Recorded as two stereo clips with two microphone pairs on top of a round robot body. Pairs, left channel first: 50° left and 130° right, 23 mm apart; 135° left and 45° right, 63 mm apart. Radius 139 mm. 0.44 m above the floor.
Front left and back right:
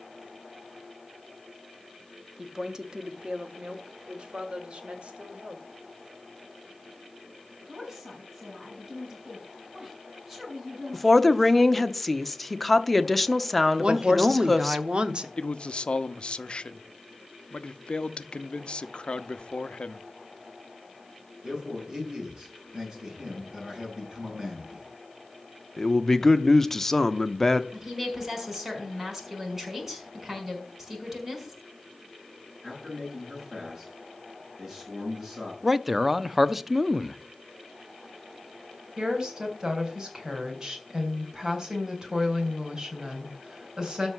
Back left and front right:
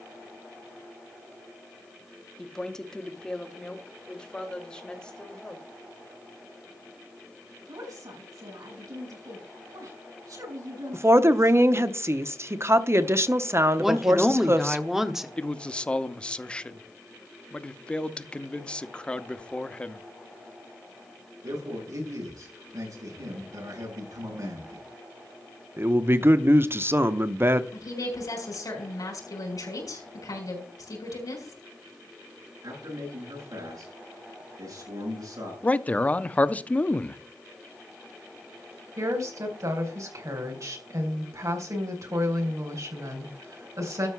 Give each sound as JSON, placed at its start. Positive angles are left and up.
{"t": 2.4, "sound": "a woman speaking", "azimuth_deg": -145, "distance_m": 1.2}
{"t": 7.7, "sound": "a woman speaking", "azimuth_deg": -60, "distance_m": 6.5}
{"t": 10.9, "sound": "a woman speaking", "azimuth_deg": -40, "distance_m": 1.0}
{"t": 13.8, "sound": "a woman speaking", "azimuth_deg": -125, "distance_m": 1.5}
{"t": 15.4, "sound": "a man speaking", "azimuth_deg": 65, "distance_m": 1.0}
{"t": 21.4, "sound": "a man speaking", "azimuth_deg": -65, "distance_m": 5.0}
{"t": 25.8, "sound": "a man speaking", "azimuth_deg": -25, "distance_m": 0.9}
{"t": 27.7, "sound": "a woman speaking", "azimuth_deg": 155, "distance_m": 5.5}
{"t": 32.6, "sound": "a man speaking", "azimuth_deg": -60, "distance_m": 7.0}
{"t": 35.6, "sound": "a man speaking", "azimuth_deg": 175, "distance_m": 0.9}
{"t": 39.0, "sound": "a woman speaking", "azimuth_deg": -75, "distance_m": 4.0}